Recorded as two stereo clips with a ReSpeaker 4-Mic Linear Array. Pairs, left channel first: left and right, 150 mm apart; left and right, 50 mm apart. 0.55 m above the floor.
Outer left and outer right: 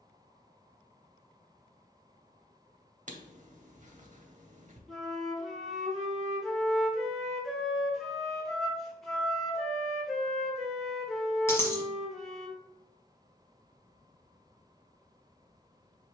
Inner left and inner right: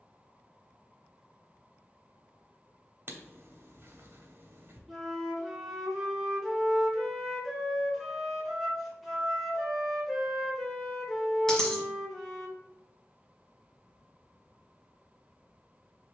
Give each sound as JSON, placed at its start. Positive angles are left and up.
{"t": 3.1, "sound": "writing", "side_deg": -55, "distance_m": 0.9}
{"t": 4.9, "sound": "a flute", "side_deg": 0, "distance_m": 1.0}
{"t": 11.5, "sound": "a dropped coin", "side_deg": 15, "distance_m": 1.4}